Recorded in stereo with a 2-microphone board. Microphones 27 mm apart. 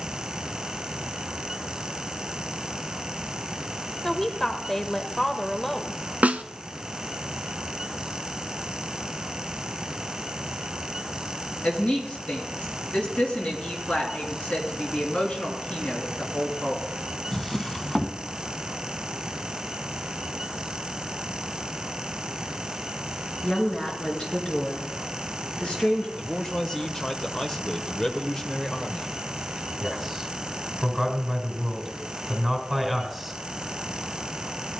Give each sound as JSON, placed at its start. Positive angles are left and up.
{"t": 4.0, "sound": "a woman speaking", "side_deg": 15, "distance_m": 1.1}
{"t": 6.2, "sound": "a snare drum", "side_deg": -75, "distance_m": 0.6}
{"t": 11.6, "sound": "a woman speaking", "side_deg": 40, "distance_m": 3.5}
{"t": 17.3, "sound": "a drawer", "side_deg": 15, "distance_m": 0.9}
{"t": 23.4, "sound": "a woman speaking", "side_deg": 35, "distance_m": 4.5}
{"t": 26.2, "sound": "a man speaking", "side_deg": 20, "distance_m": 1.2}
{"t": 29.8, "sound": "a man speaking", "side_deg": -5, "distance_m": 2.5}